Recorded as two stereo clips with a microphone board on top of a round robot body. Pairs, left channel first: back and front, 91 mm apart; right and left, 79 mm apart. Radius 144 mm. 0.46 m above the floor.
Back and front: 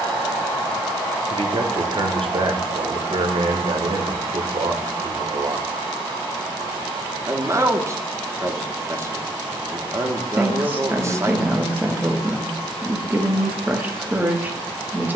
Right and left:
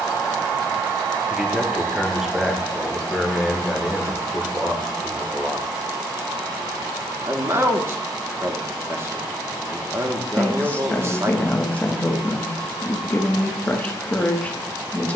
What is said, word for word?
He just turned his back while the fair man got in and pushed off into the lot. And mount! cried the professor. Thanks, Professor Cal, Professor Oakland. You've given me fresh courage.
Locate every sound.
1.3 s a man speaking: 5° left, 1.5 m
7.3 s a man speaking: 45° left, 1.3 m
10.4 s a woman speaking: 45° right, 1.3 m